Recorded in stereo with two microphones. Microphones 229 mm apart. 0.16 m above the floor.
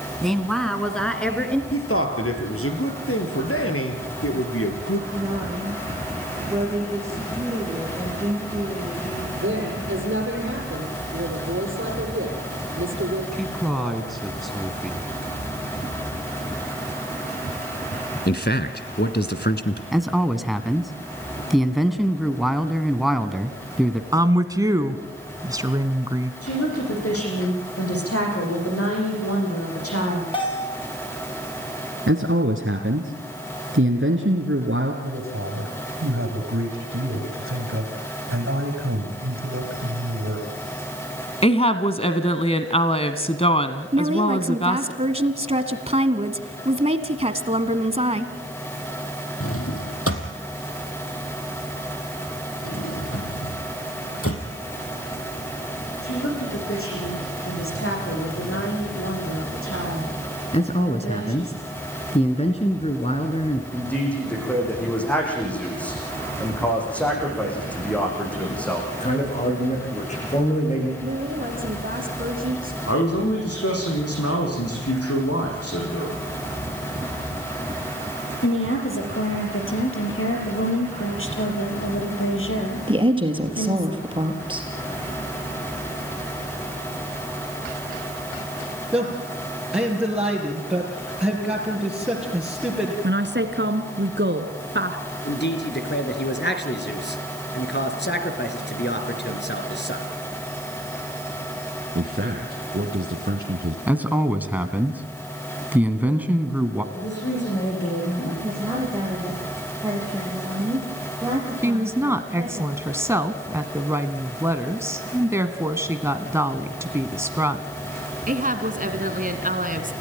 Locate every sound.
0.2 s a woman speaking: centre (ahead or behind), 1.7 m; by 1.6 s 5° left (ahead or behind), 2.5 m
1.7 s a man speaking: 70° left (ahead or behind), 3.5 m
5.1 s a woman speaking: 10° right (ahead or behind), 8 m
9.3 s a woman speaking: 55° right (ahead or behind), 6.5 m
13.3 s a man speaking: centre (ahead or behind), 1.9 m
18.3 s a man speaking: 45° left (ahead or behind), 1.5 m
19.9 s a man speaking: centre (ahead or behind), 1.2 m
24.1 s a woman speaking: 15° right (ahead or behind), 1.5 m
26.4 s a woman speaking: 75° left (ahead or behind), 8.5 m
30.3 s a bell: 20° left (ahead or behind), 6.5 m
32.1 s a man speaking: 55° right (ahead or behind), 2 m
35.0 s a man speaking: 60° right (ahead or behind), 6.5 m
41.4 s a woman speaking: 25° left (ahead or behind), 1.2 m
43.9 s a woman speaking: 25° right (ahead or behind), 1.4 m
49.4 s a drawer: 70° left (ahead or behind), 3 m
56.0 s a woman speaking: 65° left (ahead or behind), 8.5 m
60.5 s a man speaking: 25° left (ahead or behind), 1.8 m
63.7 s a man speaking: 5° left (ahead or behind), 8 m
69.0 s a man speaking: 30° left (ahead or behind), 8.5 m
71.0 s a woman speaking: 40° right (ahead or behind), 6.5 m
72.9 s a man speaking: 80° left, 6.5 m
78.4 s a woman speaking: 60° left (ahead or behind), 5 m
82.9 s a woman speaking: 20° right (ahead or behind), 3.5 m
88.9 s a man speaking: 5° right (ahead or behind), 3.5 m
93.0 s a woman speaking: 50° right (ahead or behind), 2 m
95.2 s a man speaking: 50° left (ahead or behind), 3 m
102.0 s a man speaking: 45° right (ahead or behind), 2 m
103.9 s a man speaking: 5° right (ahead or behind), 1.6 m
106.9 s a woman speaking: 50° left (ahead or behind), 8.5 m
108.4 s a woman speaking: 10° right (ahead or behind), 5.5 m
111.6 s a woman speaking: 10° right (ahead or behind), 1.0 m
118.3 s a woman speaking: 35° right (ahead or behind), 2 m